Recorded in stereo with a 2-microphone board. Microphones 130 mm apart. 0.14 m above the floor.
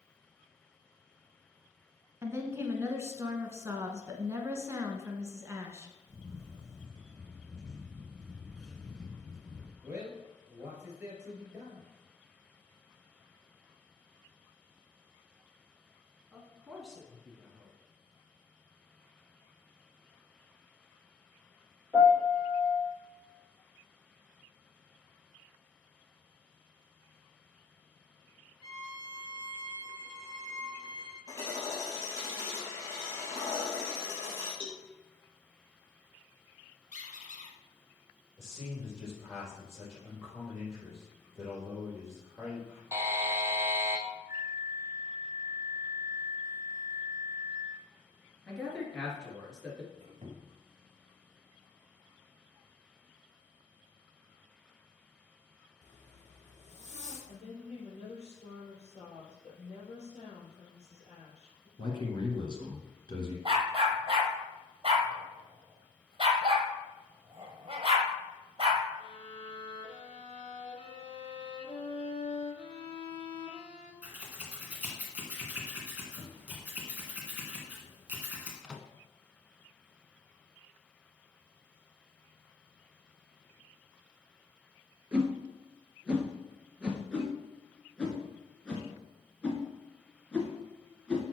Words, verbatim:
And then came another storm of sobs, but never a sound from Missus Ashe. Well, what is there to be done? Of course it will be done. The scene has just passed with such uncommon interest that although it is hardly... I gathered afterwards that the... And then came another storm of sobs, but never a sound from Missus Ashe. Liking realism, does you...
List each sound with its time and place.
2.2 s a woman speaking: 20° right (ahead or behind), 1.2 m
6.1 s a camera shutter: 5° left (ahead or behind), 1.6 m
9.8 s a man speaking: 15° right (ahead or behind), 2.5 m
16.3 s a man speaking: 5° right (ahead or behind), 1.4 m
21.9 s a piano: 10° right (ahead or behind), 3.5 m
28.6 s a violin: 45° left (ahead or behind), 3.5 m
31.3 s hammering: 20° left (ahead or behind), 3.5 m
34.6 s a cowbell: 40° right (ahead or behind), 1.3 m
36.9 s a squeak: 80° left, 0.9 m
38.4 s a man speaking: centre (ahead or behind), 4 m
42.9 s a buzzer: 15° right (ahead or behind), 1.2 m
44.3 s a flute: centre (ahead or behind), 3.5 m
48.5 s a man speaking: 5° left (ahead or behind), 2.5 m
49.9 s a squeak: 55° right (ahead or behind), 1.6 m
55.8 s a zipper: 60° left (ahead or behind), 2.5 m
57.3 s a woman speaking: 55° left (ahead or behind), 3.5 m
61.8 s a man speaking: 40° left (ahead or behind), 2.0 m
63.5 s a dog barking: 45° right (ahead or behind), 1.6 m
69.0 s a violin: 55° left (ahead or behind), 1.1 m
74.0 s scissors: 10° right (ahead or behind), 1.8 m
78.6 s a microwave: 5° left (ahead or behind), 0.8 m
85.1 s a whoosh: 10° right (ahead or behind), 1.3 m
87.1 s a whoosh: 10° left (ahead or behind), 1.6 m